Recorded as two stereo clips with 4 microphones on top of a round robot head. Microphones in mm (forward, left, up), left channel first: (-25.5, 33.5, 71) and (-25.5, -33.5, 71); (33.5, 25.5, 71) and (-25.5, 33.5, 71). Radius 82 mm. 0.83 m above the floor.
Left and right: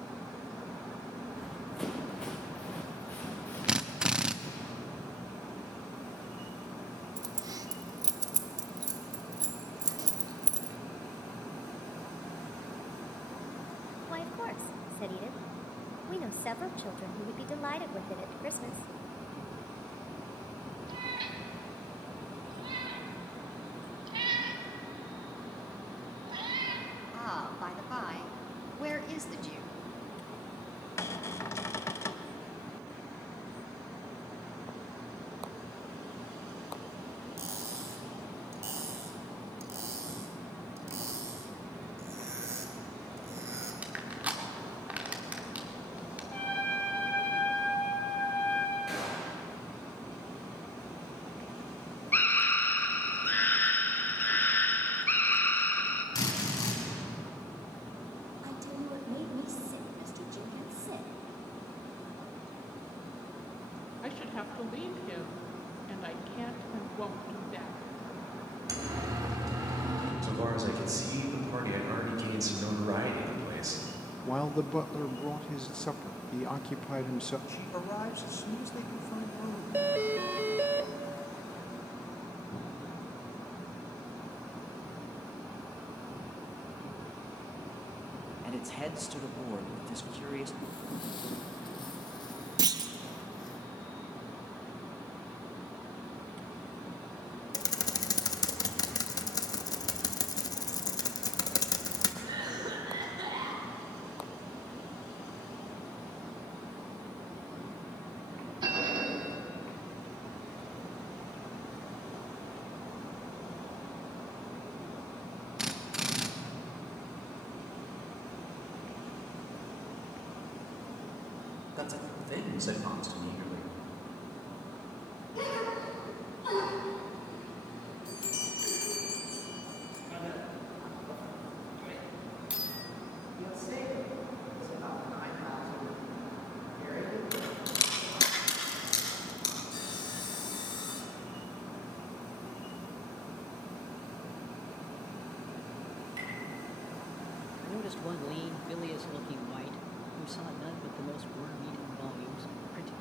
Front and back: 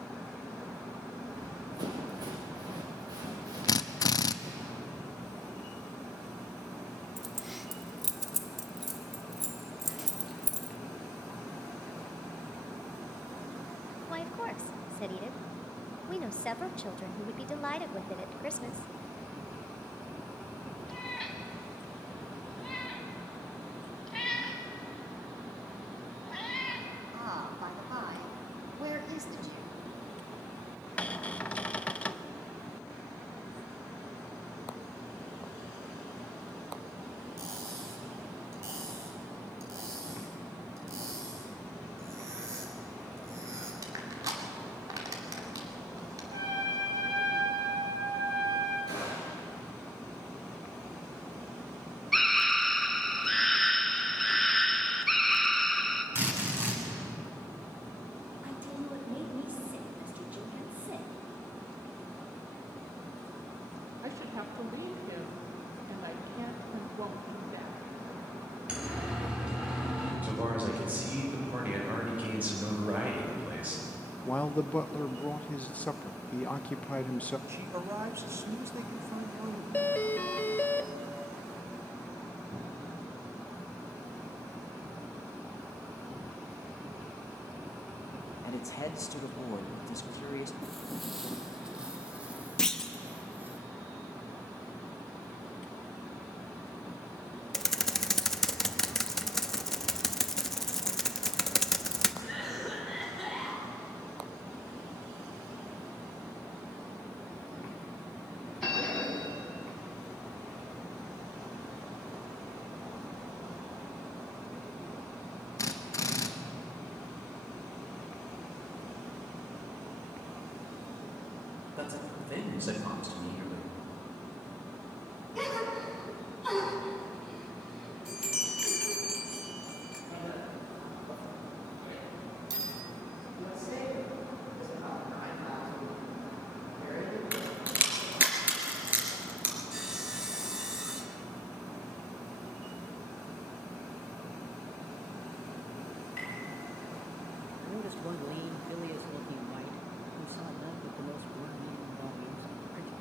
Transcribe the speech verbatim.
Why, of course, said Edith. We know several children who would be delighted with it at Christmas. Ah, by the by, where is the Jew? Have to leave him, and I can't and won't do that. So far as I can see, the party had already gained some notoriety in the place. While the butler brought his supper, he occupied himself. She arrives as soon as they can find room. At its head stood a board with this curious. That's a thing, said Constantine eagerly. I noticed one lean, bilious-looking wight who saw none but the most worm-eaten volumes printed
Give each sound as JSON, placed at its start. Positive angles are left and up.
{"t": 1.3, "sound": "running footsteps", "azimuth_deg": -175, "distance_m": 3.5}
{"t": 3.7, "sound": "a drill", "azimuth_deg": -10, "distance_m": 0.7}
{"t": 7.2, "sound": "keys jangling", "azimuth_deg": -100, "distance_m": 0.6}
{"t": 14.1, "sound": "a woman speaking", "azimuth_deg": 50, "distance_m": 0.8}
{"t": 20.9, "sound": "a cat meowing", "azimuth_deg": -90, "distance_m": 1.3}
{"t": 27.1, "sound": "a woman speaking", "azimuth_deg": 175, "distance_m": 1.9}
{"t": 31.0, "sound": "a cupboard door", "azimuth_deg": 55, "distance_m": 0.9}
{"t": 37.4, "sound": "cutlery clinking", "azimuth_deg": -140, "distance_m": 3.0}
{"t": 43.8, "sound": "crushing", "azimuth_deg": -160, "distance_m": 2.5}
{"t": 46.3, "sound": "a trumpet", "azimuth_deg": 155, "distance_m": 4.0}
{"t": 48.9, "sound": "a gunshot", "azimuth_deg": -175, "distance_m": 9.5}
{"t": 52.1, "sound": "a scream", "azimuth_deg": 75, "distance_m": 1.0}
{"t": 56.1, "sound": "a drill", "azimuth_deg": 120, "distance_m": 6.5}
{"t": 58.4, "sound": "a woman speaking", "azimuth_deg": -120, "distance_m": 2.5}
{"t": 64.0, "sound": "a woman speaking", "azimuth_deg": 165, "distance_m": 1.6}
{"t": 68.7, "sound": "a siren", "azimuth_deg": -115, "distance_m": 3.5}
{"t": 70.2, "sound": "a man speaking", "azimuth_deg": -120, "distance_m": 4.5}
{"t": 74.2, "sound": "a man speaking", "azimuth_deg": 25, "distance_m": 0.6}
{"t": 77.5, "sound": "a man speaking", "azimuth_deg": 130, "distance_m": 1.5}
{"t": 79.7, "sound": "a doorbell", "azimuth_deg": -50, "distance_m": 1.0}
{"t": 82.5, "sound": "a cupboard door", "azimuth_deg": 125, "distance_m": 5.0}
{"t": 88.4, "sound": "a man speaking", "azimuth_deg": 0, "distance_m": 1.0}
{"t": 90.6, "sound": "footsteps", "azimuth_deg": 75, "distance_m": 1.8}
{"t": 92.6, "sound": "a clunk", "azimuth_deg": -90, "distance_m": 1.0}
{"t": 97.5, "sound": "typing on a keyboard", "azimuth_deg": 75, "distance_m": 1.2}
{"t": 102.2, "sound": "a cough", "azimuth_deg": -100, "distance_m": 3.5}
{"t": 108.6, "sound": "a bell", "azimuth_deg": -90, "distance_m": 5.5}
{"t": 115.6, "sound": "a drill", "azimuth_deg": -10, "distance_m": 1.6}
{"t": 121.8, "sound": "a man speaking", "azimuth_deg": -130, "distance_m": 3.5}
{"t": 125.3, "sound": "a gasp", "azimuth_deg": 80, "distance_m": 8.0}
{"t": 128.1, "sound": "a chime", "azimuth_deg": 90, "distance_m": 5.5}
{"t": 130.1, "sound": "a bicycle bell", "azimuth_deg": -165, "distance_m": 5.5}
{"t": 133.4, "sound": "a man speaking", "azimuth_deg": -140, "distance_m": 8.0}
{"t": 137.3, "sound": "a crack", "azimuth_deg": 110, "distance_m": 3.5}
{"t": 139.7, "sound": "sawing", "azimuth_deg": 90, "distance_m": 1.9}
{"t": 146.2, "sound": "tapping", "azimuth_deg": -85, "distance_m": 5.5}
{"t": 147.6, "sound": "a man speaking", "azimuth_deg": 170, "distance_m": 0.8}